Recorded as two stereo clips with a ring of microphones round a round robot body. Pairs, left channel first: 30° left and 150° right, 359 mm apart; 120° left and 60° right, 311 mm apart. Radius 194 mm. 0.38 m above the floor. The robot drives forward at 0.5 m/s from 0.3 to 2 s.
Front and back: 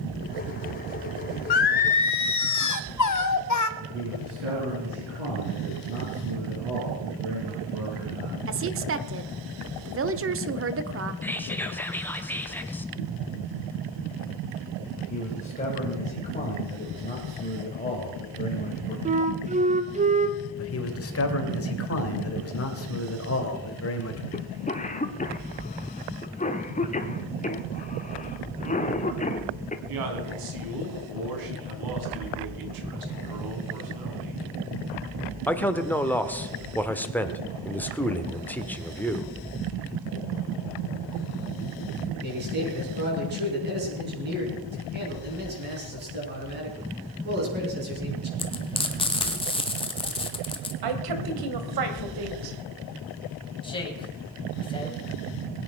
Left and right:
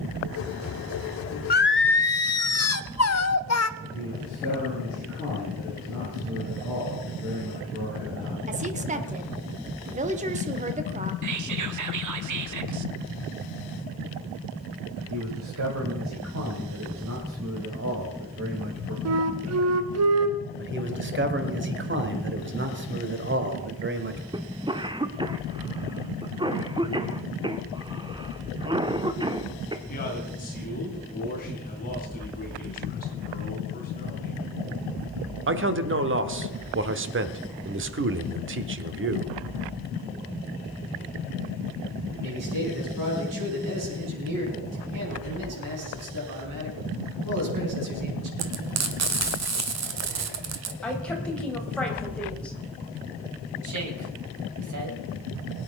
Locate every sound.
1.5 s singing: 55° left, 0.7 m; by 3.7 s 75° left, 0.6 m
3.8 s a man speaking: 155° right, 6.5 m
8.5 s a woman speaking: 115° right, 1.2 m
11.2 s whispering: 55° right, 1.5 m
15.0 s a man speaking: 40° right, 2.5 m
19.1 s a flute: 85° right, 0.8 m
20.6 s a man speaking: 15° right, 2.5 m
24.3 s a cough: 5° right, 1.1 m
29.9 s a man speaking: 175° right, 3.5 m
35.5 s a man speaking: 50° right, 1.1 m
42.1 s a man speaking: 85° right, 6 m
48.4 s frying: 45° right, 1.4 m
50.8 s a woman speaking: 155° right, 2 m
53.6 s a woman speaking: 45° right, 3 m